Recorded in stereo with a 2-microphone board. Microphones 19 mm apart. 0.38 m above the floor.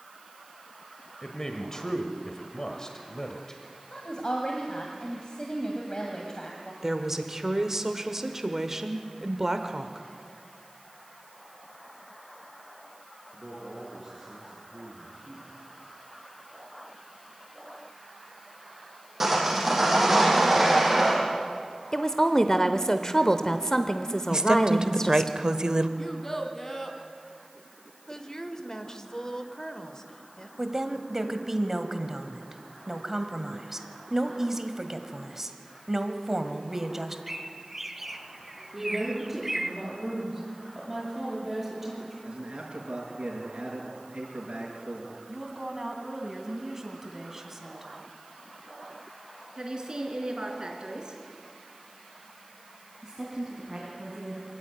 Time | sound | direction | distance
1.2 | a man speaking | 30° left (ahead or behind) | 1.4 m
3.9 | a woman speaking | 40° left (ahead or behind) | 2 m
6.8 | a woman speaking | 20° right (ahead or behind) | 1.3 m
13.3 | a man speaking | centre (ahead or behind) | 4.5 m
19.2 | sawing | 10° right (ahead or behind) | 5 m
21.9 | a woman speaking | 30° left (ahead or behind) | 0.9 m
24.3 | a woman speaking | 40° right (ahead or behind) | 1.0 m
26.0 | a child speaking | 20° left (ahead or behind) | 1.7 m
28.1 | a woman speaking | 30° left (ahead or behind) | 1.4 m
30.6 | a woman speaking | 15° right (ahead or behind) | 1.6 m
37.3 | a bird | 15° right (ahead or behind) | 1.1 m
38.7 | a woman speaking | 5° right (ahead or behind) | 10 m
42.2 | a man speaking | 60° right (ahead or behind) | 5 m
45.3 | a woman speaking | 20° right (ahead or behind) | 3 m
49.6 | a woman speaking | 40° right (ahead or behind) | 3.5 m
53.0 | a woman speaking | 20° right (ahead or behind) | 3.5 m